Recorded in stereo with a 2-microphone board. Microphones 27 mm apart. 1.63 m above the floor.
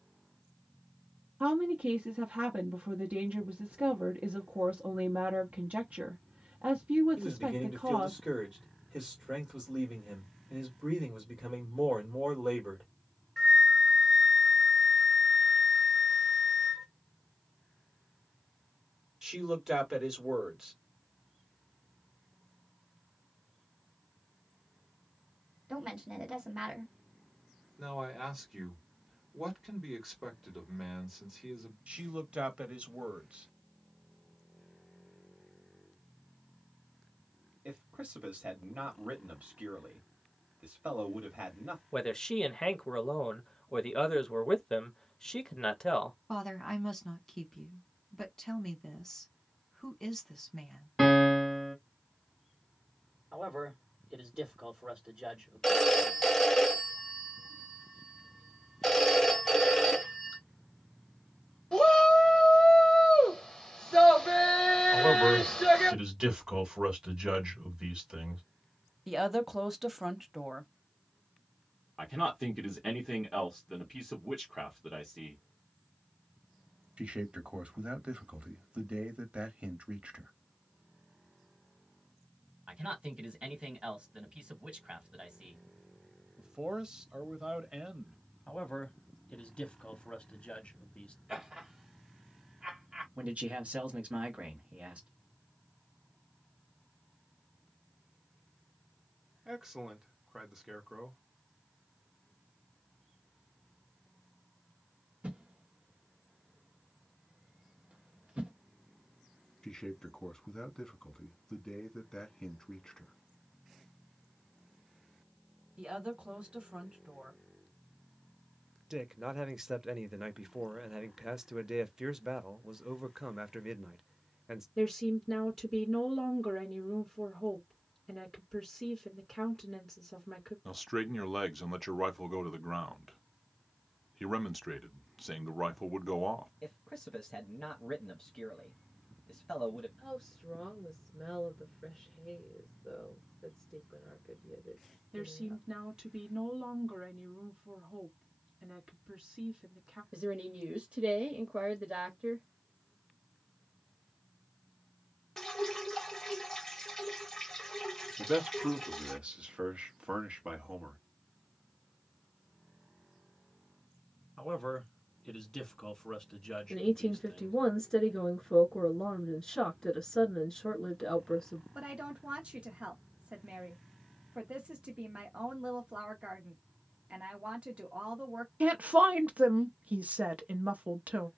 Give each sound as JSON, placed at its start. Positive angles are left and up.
{"t": 1.4, "sound": "a woman speaking", "side_deg": -80, "distance_m": 0.7}
{"t": 7.2, "sound": "a man speaking", "side_deg": -30, "distance_m": 2.0}
{"t": 13.4, "sound": "a flute", "side_deg": -5, "distance_m": 0.9}
{"t": 19.2, "sound": "a woman speaking", "side_deg": -25, "distance_m": 1.9}
{"t": 25.7, "sound": "a woman speaking", "side_deg": -40, "distance_m": 1.8}
{"t": 27.8, "sound": "a man speaking", "side_deg": -20, "distance_m": 1.7}
{"t": 31.9, "sound": "a woman speaking", "side_deg": -55, "distance_m": 1.0}
{"t": 37.6, "sound": "a man speaking", "side_deg": -85, "distance_m": 1.1}
{"t": 41.9, "sound": "a man speaking", "side_deg": 15, "distance_m": 0.7}
{"t": 46.3, "sound": "a woman speaking", "side_deg": 5, "distance_m": 1.4}
{"t": 51.0, "sound": "a piano", "side_deg": 0, "distance_m": 1.8}
{"t": 53.3, "sound": "a man speaking", "side_deg": -35, "distance_m": 1.8}
{"t": 55.6, "sound": "a phone ringing", "side_deg": 10, "distance_m": 1.1}
{"t": 61.7, "sound": "a shout", "side_deg": 5, "distance_m": 1.1}
{"t": 64.9, "sound": "a man speaking", "side_deg": -40, "distance_m": 2.0}
{"t": 69.1, "sound": "a woman speaking", "side_deg": -5, "distance_m": 0.7}
{"t": 72.0, "sound": "a man speaking", "side_deg": -15, "distance_m": 1.1}
{"t": 77.0, "sound": "a man speaking", "side_deg": -50, "distance_m": 1.0}
{"t": 82.7, "sound": "a man speaking", "side_deg": -45, "distance_m": 1.2}
{"t": 86.4, "sound": "a man speaking", "side_deg": -25, "distance_m": 0.7}
{"t": 88.5, "sound": "a man speaking", "side_deg": 40, "distance_m": 0.7}
{"t": 91.3, "sound": "laughter", "side_deg": -35, "distance_m": 2.0}
{"t": 93.2, "sound": "a man speaking", "side_deg": -70, "distance_m": 1.3}
{"t": 99.5, "sound": "a man speaking", "side_deg": -25, "distance_m": 1.3}
{"t": 105.2, "sound": "a whoosh", "side_deg": -65, "distance_m": 1.0}
{"t": 109.6, "sound": "a man speaking", "side_deg": 15, "distance_m": 1.1}
{"t": 115.8, "sound": "a woman speaking", "side_deg": -50, "distance_m": 1.6}
{"t": 118.9, "sound": "a man speaking", "side_deg": -15, "distance_m": 0.5}
{"t": 124.8, "sound": "a woman speaking", "side_deg": 5, "distance_m": 1.9}
{"t": 130.7, "sound": "a man speaking", "side_deg": 0, "distance_m": 0.5}
{"t": 136.6, "sound": "a man speaking", "side_deg": 20, "distance_m": 0.9}
{"t": 140.0, "sound": "a woman speaking", "side_deg": 5, "distance_m": 1.9}
{"t": 145.1, "sound": "a woman speaking", "side_deg": -45, "distance_m": 1.9}
{"t": 150.1, "sound": "a woman speaking", "side_deg": -45, "distance_m": 0.8}
{"t": 155.4, "sound": "dripping", "side_deg": 10, "distance_m": 0.9}
{"t": 158.2, "sound": "a man speaking", "side_deg": -55, "distance_m": 1.0}
{"t": 164.4, "sound": "a man speaking", "side_deg": 15, "distance_m": 1.2}
{"t": 166.7, "sound": "a woman speaking", "side_deg": 10, "distance_m": 1.5}
{"t": 171.8, "sound": "a woman speaking", "side_deg": -45, "distance_m": 0.7}
{"t": 178.6, "sound": "a woman speaking", "side_deg": -80, "distance_m": 0.6}